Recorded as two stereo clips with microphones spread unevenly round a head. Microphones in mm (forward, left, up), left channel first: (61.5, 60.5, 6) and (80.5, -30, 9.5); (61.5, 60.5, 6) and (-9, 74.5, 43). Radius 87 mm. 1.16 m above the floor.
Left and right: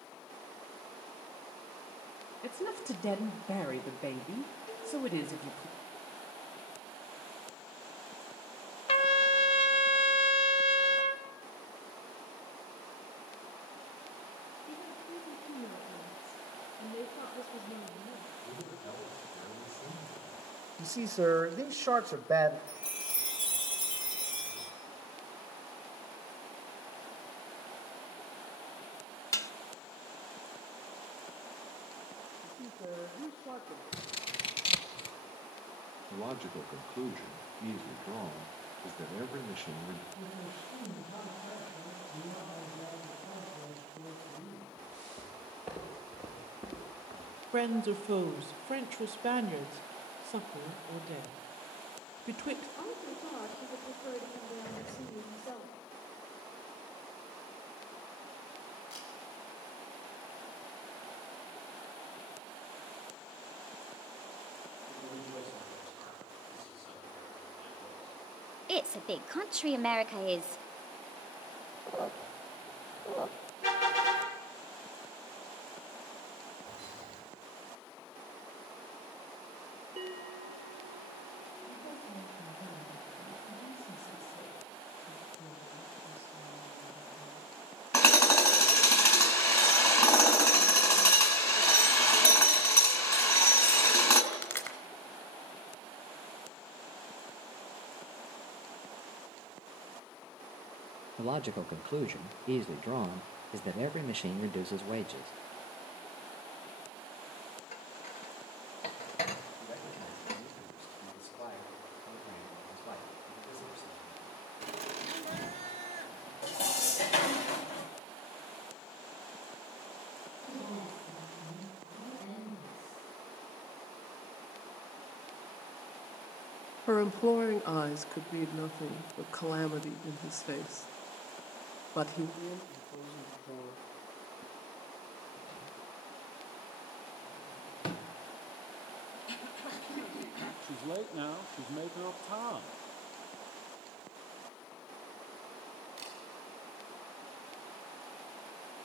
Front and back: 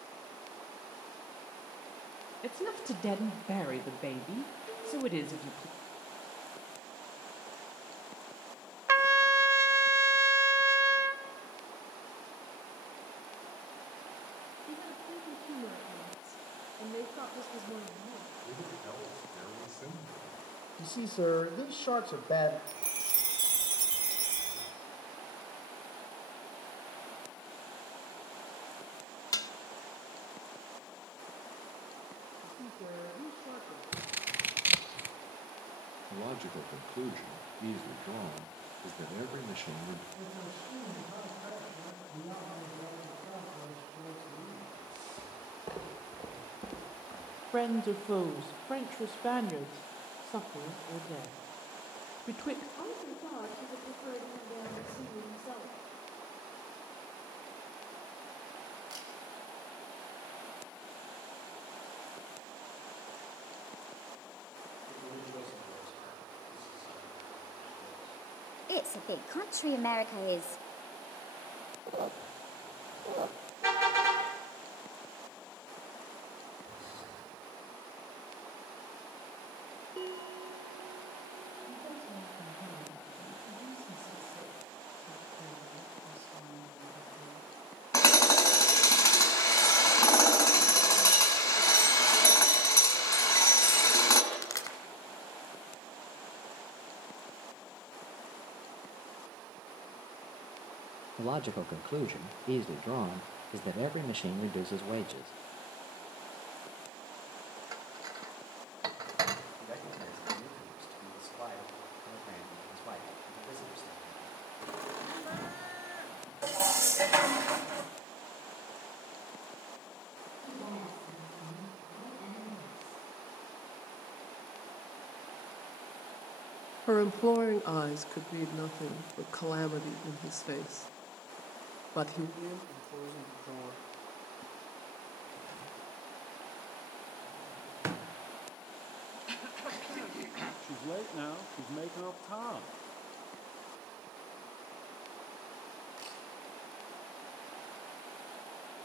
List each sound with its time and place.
2.4 s a woman speaking: 50° left, 1.3 m
4.7 s a cowbell: 65° left, 5.5 m
8.9 s a trumpet: 105° left, 1.0 m
14.7 s a woman speaking: 125° left, 2.5 m
18.4 s a man speaking: 95° left, 3.5 m
20.8 s a man speaking: 15° right, 0.9 m
22.7 s a chime: 155° left, 3 m
29.3 s dishes clattering: 45° left, 0.6 m
32.4 s a man speaking: 155° right, 2 m
33.9 s scissors: 90° left, 1.1 m
36.1 s a man speaking: 160° right, 1.5 m
40.1 s a man speaking: 145° left, 6 m
44.8 s footsteps: 175° right, 6.5 m; by 47.3 s 145° right, 5.5 m
47.5 s a woman speaking: 100° right, 1.2 m
52.8 s a woman speaking: 60° left, 4 m
54.6 s a gunshot: 50° left, 3.5 m
58.9 s a camera shutter: 140° left, 7 m
64.9 s a man speaking: 170° right, 10 m
68.7 s a woman speaking: 5° left, 0.8 m
71.9 s a squeak: 175° right, 0.6 m
73.6 s a car horn: 130° left, 8.5 m
76.7 s whispering: 125° right, 4 m
80.0 s a bell: 125° right, 2.5 m
81.7 s a woman speaking: 110° left, 6.5 m
87.9 s hammering: 45° left, 3.5 m
94.3 s a pop: 40° left, 3.5 m
101.2 s a man speaking: 135° right, 0.5 m
107.7 s dishes clattering: 145° left, 0.8 m
109.6 s a man speaking: 100° left, 6 m
114.6 s laughter: 115° right, 1.0 m
116.4 s dishes clattering: 120° left, 1.4 m
120.4 s a woman speaking: 140° right, 9 m
126.9 s a woman speaking: 40° left, 0.9 m
132.4 s a drawer: 150° left, 0.9 m
139.1 s throat clearing: 85° left, 1.9 m
140.6 s a man speaking: 70° right, 0.7 m
146.0 s a camera shutter: 125° right, 5.5 m